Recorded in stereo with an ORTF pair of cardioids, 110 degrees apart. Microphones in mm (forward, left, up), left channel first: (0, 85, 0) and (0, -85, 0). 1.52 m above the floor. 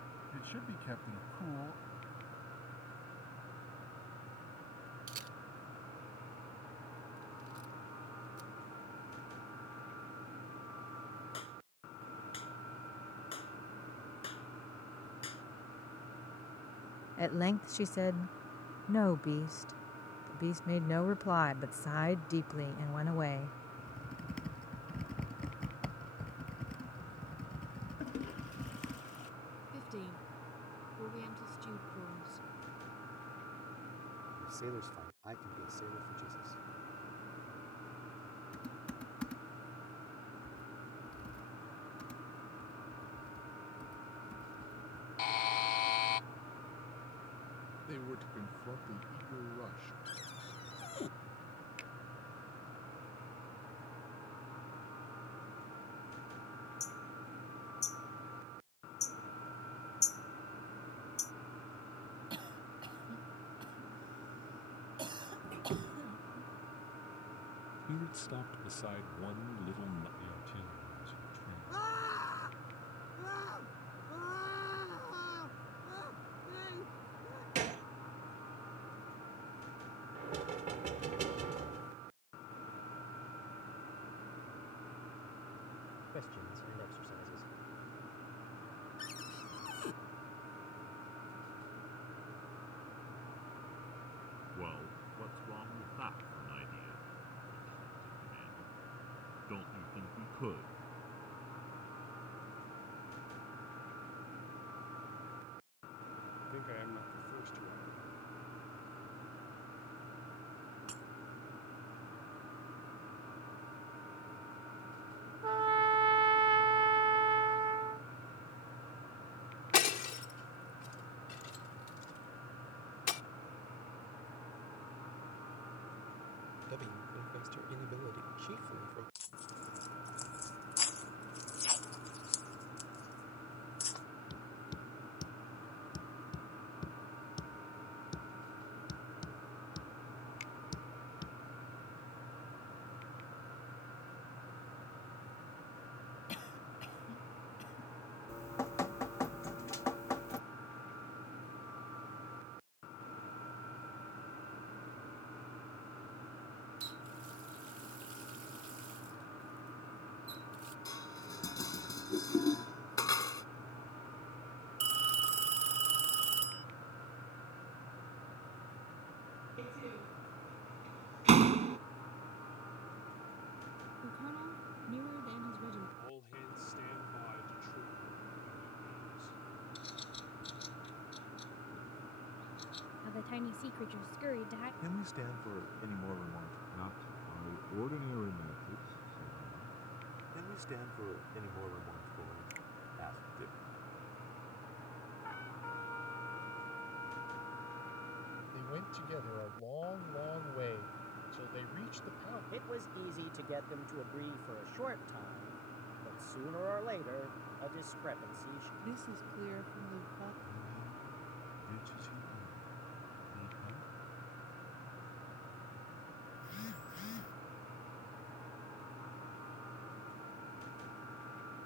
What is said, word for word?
It should be kept in a cool, At length she said, "No, beast." The beast made no reply, but sighed deeply and went away. Fifteen. Oriental stewed prawns. Sailors fight. I can be a sailor for Jesus. They were to confront the eager rush. Beard stopped beside one little nutty artillery tree. Questions and exercises. Well, what's wrong with that for an idea? Commander, don't you think we could? I think I am not the first one. W confessed her inability, chiefly for... The tiny sea creatures scurried to hide. Can we stand for any more than one? Not by ordinary methods, sir. Can we stand for any more than one forward? Asked Dick. They went together a long, long way till they reached the palace. It was easy to get them to agree for a short time, but sooner or later, a discrepancy. This is clear from the fact. Did you see?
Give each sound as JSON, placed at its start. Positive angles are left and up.
{"t": 0.3, "sound": "a man speaking", "azimuth_deg": 10}
{"t": 5.1, "sound": "a camera shutter", "azimuth_deg": -55}
{"t": 11.3, "sound": "a clap", "azimuth_deg": 35}
{"t": 17.2, "sound": "a woman speaking", "azimuth_deg": 15}
{"t": 23.8, "sound": "typing on a keyboard", "azimuth_deg": 5}
{"t": 28.0, "sound": "a toilet flushing", "azimuth_deg": 45}
{"t": 29.7, "sound": "a woman speaking", "azimuth_deg": 0}
{"t": 34.4, "sound": "a man speaking", "azimuth_deg": -20}
{"t": 38.5, "sound": "typing on a keyboard", "azimuth_deg": 5}
{"t": 45.2, "sound": "a buzzer", "azimuth_deg": 60}
{"t": 47.9, "sound": "a man speaking", "azimuth_deg": 5}
{"t": 50.0, "sound": "a cupboard door", "azimuth_deg": 35}
{"t": 51.8, "sound": "a finger snap", "azimuth_deg": -10}
{"t": 56.8, "sound": "hammering", "azimuth_deg": 40}
{"t": 62.3, "sound": "a cough", "azimuth_deg": -30}
{"t": 65.4, "sound": "a squeak", "azimuth_deg": -55}
{"t": 67.9, "sound": "a man speaking", "azimuth_deg": 50}
{"t": 70.2, "sound": "a man speaking", "azimuth_deg": 40}
{"t": 71.7, "sound": "a scream", "azimuth_deg": 20}
{"t": 77.5, "sound": "a gunshot", "azimuth_deg": -45}
{"t": 80.2, "sound": "knocking", "azimuth_deg": -50}
{"t": 86.1, "sound": "a man speaking", "azimuth_deg": 55}
{"t": 89.0, "sound": "a cupboard door", "azimuth_deg": 55}
{"t": 94.5, "sound": "a man speaking", "azimuth_deg": -10}
{"t": 106.5, "sound": "a man speaking", "azimuth_deg": 65}
{"t": 110.9, "sound": "breaking glass", "azimuth_deg": -40}
{"t": 115.4, "sound": "a trumpet", "azimuth_deg": -30}
{"t": 119.7, "sound": "breaking glass", "azimuth_deg": 55}
{"t": 126.7, "sound": "a man speaking", "azimuth_deg": -55}
{"t": 129.2, "sound": "tearing paper", "azimuth_deg": 35}
{"t": 134.3, "sound": "tapping", "azimuth_deg": 25}
{"t": 140.4, "sound": "a finger snap", "azimuth_deg": 45}
{"t": 146.3, "sound": "a cough", "azimuth_deg": 45}
{"t": 148.3, "sound": "dripping", "azimuth_deg": 15}
{"t": 156.8, "sound": "a running tap", "azimuth_deg": -55}
{"t": 160.8, "sound": "dishes clattering", "azimuth_deg": 20}
{"t": 164.8, "sound": "a phone ringing", "azimuth_deg": -45}
{"t": 169.6, "sound": "a door slam", "azimuth_deg": -40}
{"t": 174.0, "sound": "a woman speaking", "azimuth_deg": -35}
{"t": 176.0, "sound": "a man speaking", "azimuth_deg": 60}
{"t": 179.8, "sound": "a bird", "azimuth_deg": 35}
{"t": 183.0, "sound": "a woman speaking", "azimuth_deg": 55}
{"t": 184.8, "sound": "a man speaking", "azimuth_deg": 20}
{"t": 186.7, "sound": "a man speaking", "azimuth_deg": 20}
{"t": 190.3, "sound": "a man speaking", "azimuth_deg": -15}
{"t": 192.5, "sound": "a finger snap", "azimuth_deg": -15}
{"t": 195.2, "sound": "a trumpet", "azimuth_deg": 15}
{"t": 198.5, "sound": "a man speaking", "azimuth_deg": 35}
{"t": 202.5, "sound": "a man speaking", "azimuth_deg": -15}
{"t": 208.8, "sound": "a woman speaking", "azimuth_deg": -55}
{"t": 210.4, "sound": "a man speaking", "azimuth_deg": 65}
{"t": 216.3, "sound": "a phone buzzing", "azimuth_deg": 55}